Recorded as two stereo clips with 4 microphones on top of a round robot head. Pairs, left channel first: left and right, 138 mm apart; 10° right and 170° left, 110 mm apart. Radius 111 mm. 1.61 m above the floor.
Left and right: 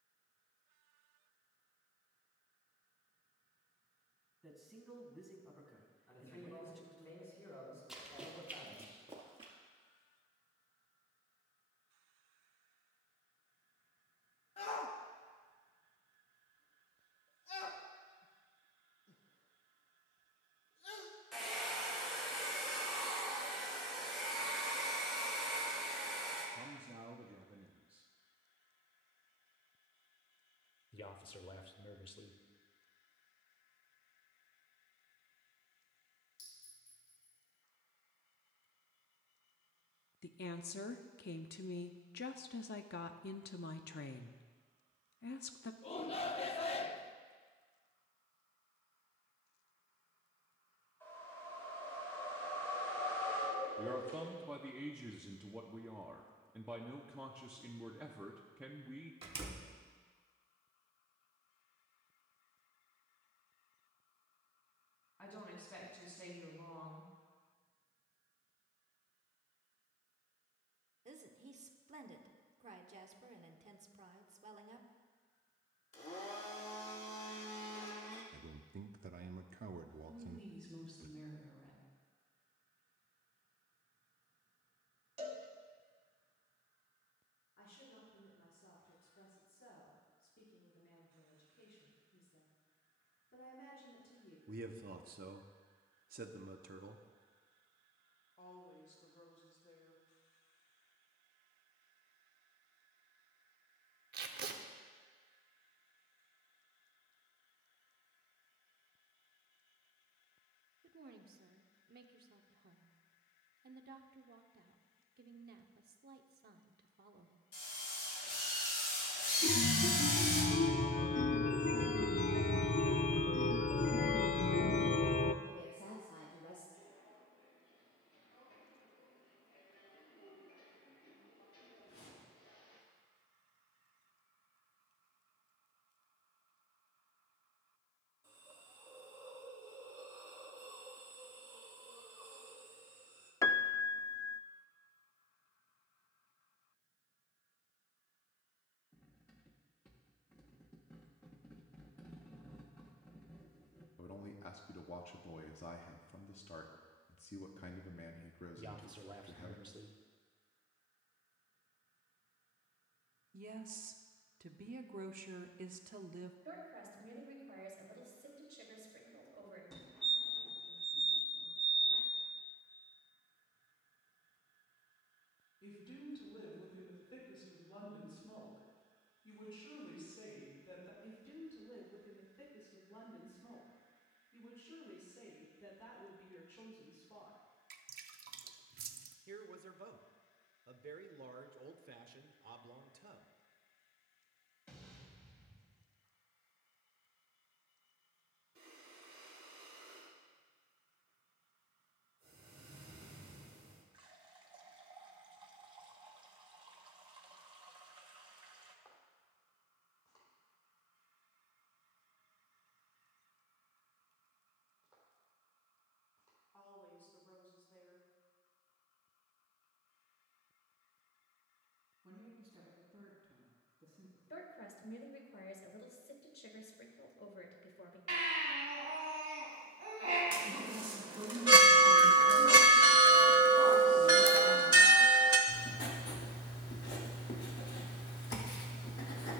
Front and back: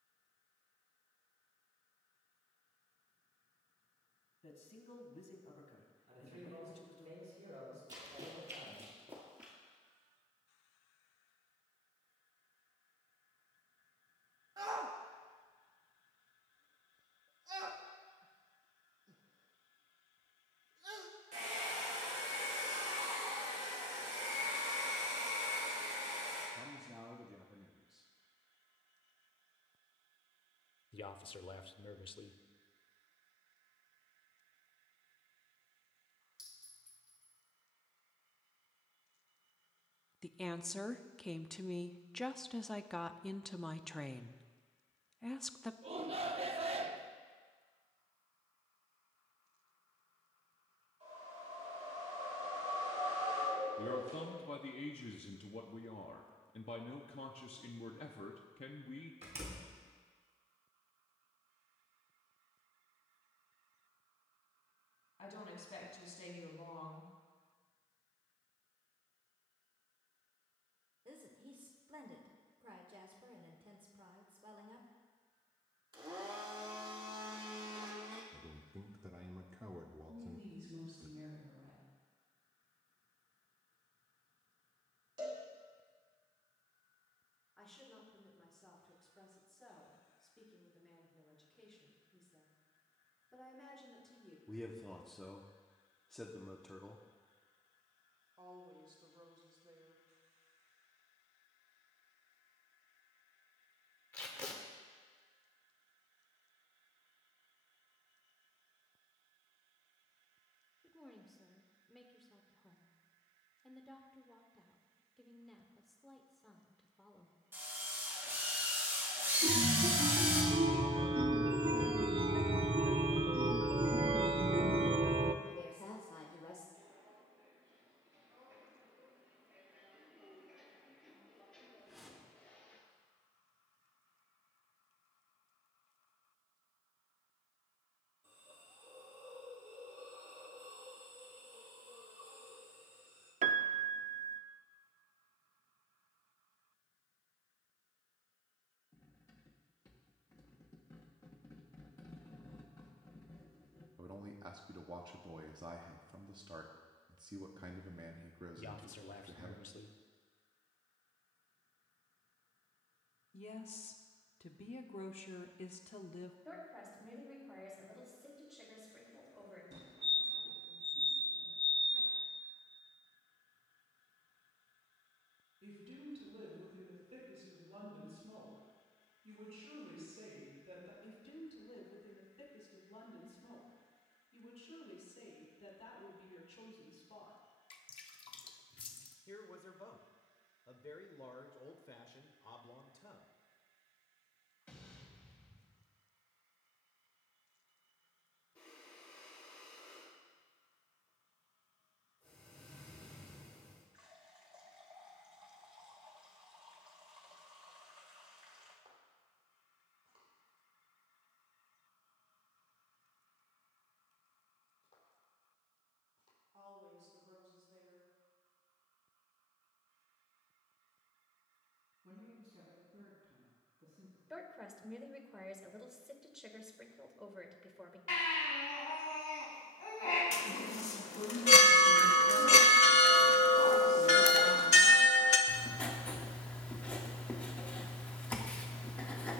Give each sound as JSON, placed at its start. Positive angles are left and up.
{"t": 4.4, "sound": "a man speaking", "azimuth_deg": 0, "distance_m": 2.0}
{"t": 6.1, "sound": "a man speaking", "azimuth_deg": 160, "distance_m": 4.5}
{"t": 7.9, "sound": "running footsteps", "azimuth_deg": -175, "distance_m": 3.0}
{"t": 14.6, "sound": "a shout", "azimuth_deg": 125, "distance_m": 0.6}
{"t": 21.3, "sound": "a hair dryer", "azimuth_deg": 180, "distance_m": 4.5}
{"t": 26.6, "sound": "a man speaking", "azimuth_deg": -120, "distance_m": 0.6}
{"t": 30.9, "sound": "a man speaking", "azimuth_deg": 35, "distance_m": 0.8}
{"t": 36.4, "sound": "a clink", "azimuth_deg": 90, "distance_m": 5.5}
{"t": 40.2, "sound": "a woman speaking", "azimuth_deg": 80, "distance_m": 0.5}
{"t": 45.8, "sound": "a shout", "azimuth_deg": 140, "distance_m": 0.7}
{"t": 51.0, "sound": "a whoosh", "azimuth_deg": 165, "distance_m": 5.5}
{"t": 53.8, "sound": "a man speaking", "azimuth_deg": -10, "distance_m": 0.5}
{"t": 59.2, "sound": "a door slam", "azimuth_deg": -140, "distance_m": 1.2}
{"t": 65.2, "sound": "a woman speaking", "azimuth_deg": 10, "distance_m": 3.0}
{"t": 71.0, "sound": "a woman speaking", "azimuth_deg": -130, "distance_m": 1.1}
{"t": 75.9, "sound": "a blender", "azimuth_deg": 130, "distance_m": 1.9}
{"t": 78.3, "sound": "a man speaking", "azimuth_deg": -115, "distance_m": 0.5}
{"t": 80.1, "sound": "a woman speaking", "azimuth_deg": 175, "distance_m": 2.5}
{"t": 85.2, "sound": "a cowbell", "azimuth_deg": -135, "distance_m": 2.5}
{"t": 87.6, "sound": "a woman speaking", "azimuth_deg": 80, "distance_m": 5.5}
{"t": 94.5, "sound": "a man speaking", "azimuth_deg": -95, "distance_m": 0.6}
{"t": 98.4, "sound": "a woman speaking", "azimuth_deg": 125, "distance_m": 2.0}
{"t": 104.1, "sound": "tape being pulled", "azimuth_deg": -80, "distance_m": 0.8}
{"t": 110.8, "sound": "a woman speaking", "azimuth_deg": -95, "distance_m": 0.9}
{"t": 117.5, "sound": "a drill", "azimuth_deg": 100, "distance_m": 3.5}
{"t": 119.4, "sound": "a chime", "azimuth_deg": 125, "distance_m": 0.6}
{"t": 125.4, "sound": "a woman speaking", "azimuth_deg": 45, "distance_m": 1.7}
{"t": 126.7, "sound": "footsteps", "azimuth_deg": 140, "distance_m": 3.0}
{"t": 131.8, "sound": "a whoosh", "azimuth_deg": 85, "distance_m": 2.0}
{"t": 138.2, "sound": "a hiss", "azimuth_deg": -150, "distance_m": 1.7}
{"t": 143.4, "sound": "a piano", "azimuth_deg": 160, "distance_m": 0.5}
{"t": 148.9, "sound": "cutlery clinking", "azimuth_deg": 20, "distance_m": 0.7}
{"t": 154.0, "sound": "a man speaking", "azimuth_deg": 125, "distance_m": 0.7}
{"t": 158.6, "sound": "a man speaking", "azimuth_deg": -20, "distance_m": 0.7}
{"t": 163.3, "sound": "a woman speaking", "azimuth_deg": -50, "distance_m": 0.6}
{"t": 166.4, "sound": "a woman speaking", "azimuth_deg": -100, "distance_m": 3.0}
{"t": 169.7, "sound": "a fire alarm", "azimuth_deg": 180, "distance_m": 5.5}
{"t": 175.6, "sound": "a woman speaking", "azimuth_deg": 145, "distance_m": 5.5}
{"t": 181.0, "sound": "a woman speaking", "azimuth_deg": 15, "distance_m": 4.5}
{"t": 187.7, "sound": "dripping", "azimuth_deg": -60, "distance_m": 0.5}
{"t": 189.3, "sound": "a man speaking", "azimuth_deg": -70, "distance_m": 0.7}
{"t": 194.7, "sound": "an explosion", "azimuth_deg": 35, "distance_m": 1.5}
{"t": 198.6, "sound": "breathing", "azimuth_deg": -75, "distance_m": 2.5}
{"t": 203.9, "sound": "a running tap", "azimuth_deg": -130, "distance_m": 0.8}
{"t": 208.8, "sound": "footsteps", "azimuth_deg": 165, "distance_m": 3.5}
{"t": 214.8, "sound": "footsteps", "azimuth_deg": -5, "distance_m": 3.5}
{"t": 216.5, "sound": "a woman speaking", "azimuth_deg": 170, "distance_m": 5.0}
{"t": 222.0, "sound": "a man speaking", "azimuth_deg": -155, "distance_m": 3.5}
{"t": 224.3, "sound": "a woman speaking", "azimuth_deg": 85, "distance_m": 1.8}
{"t": 228.1, "sound": "a baby crying", "azimuth_deg": -55, "distance_m": 4.5}
{"t": 230.3, "sound": "a chime", "azimuth_deg": -25, "distance_m": 0.9}
{"t": 235.5, "sound": "writing", "azimuth_deg": 65, "distance_m": 1.5}